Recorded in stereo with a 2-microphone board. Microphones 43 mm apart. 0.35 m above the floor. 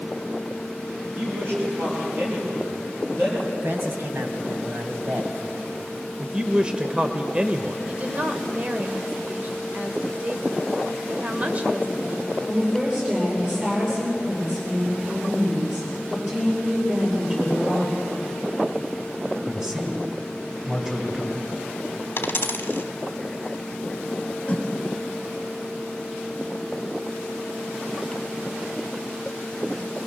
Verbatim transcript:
You wish to copy anyone, then... Francis came out from under his bed. If you wish to copy anyone... He did not marry his patient as the statement. How much does it mean? On the first day, the Saracen prince named Palamedes obtained the advantage of the water. I see. Marjorie coming.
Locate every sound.
1.0 s a woman speaking: 50° right (ahead or behind), 6.5 m
3.6 s a man speaking: 50° right (ahead or behind), 2.5 m
6.2 s a woman speaking: 25° right (ahead or behind), 0.9 m
7.9 s a woman speaking: 30° right (ahead or behind), 1.0 m
12.5 s a woman speaking: 35° right (ahead or behind), 8.5 m
19.4 s a man speaking: 15° right (ahead or behind), 3 m
22.2 s a dropped coin: 50° left (ahead or behind), 1.0 m
24.5 s a whoosh: 30° left (ahead or behind), 1.5 m